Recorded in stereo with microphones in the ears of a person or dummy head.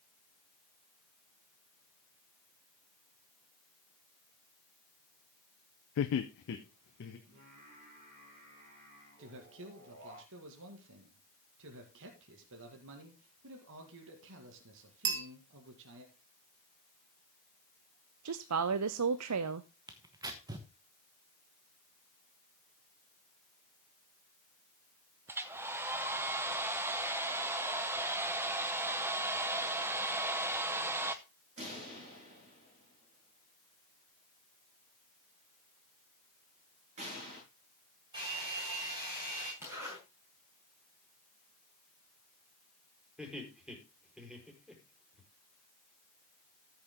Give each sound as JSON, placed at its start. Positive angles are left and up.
{"t": 6.0, "sound": "laughter", "side_deg": 60, "distance_m": 0.6}
{"t": 7.3, "sound": "singing", "side_deg": -35, "distance_m": 7.0}
{"t": 9.2, "sound": "a man speaking", "side_deg": -65, "distance_m": 2.0}
{"t": 15.1, "sound": "a bell", "side_deg": -55, "distance_m": 1.4}
{"t": 18.2, "sound": "a woman speaking", "side_deg": -80, "distance_m": 0.6}
{"t": 19.9, "sound": "tearing paper", "side_deg": -20, "distance_m": 1.2}
{"t": 25.3, "sound": "a hair dryer", "side_deg": -10, "distance_m": 0.8}
{"t": 31.6, "sound": "a pop", "side_deg": -35, "distance_m": 8.0}
{"t": 38.1, "sound": "a hair dryer", "side_deg": -25, "distance_m": 8.5}
{"t": 39.6, "sound": "a zipper", "side_deg": -15, "distance_m": 5.5}
{"t": 43.2, "sound": "laughter", "side_deg": -5, "distance_m": 4.5}